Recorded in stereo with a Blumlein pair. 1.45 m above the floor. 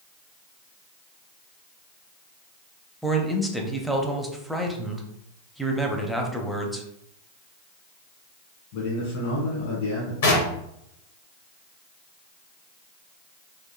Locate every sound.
3.0 s a man speaking: straight ahead, 0.6 m
8.7 s a man speaking: 50° left, 1.4 m
10.2 s knocking: 60° left, 1.3 m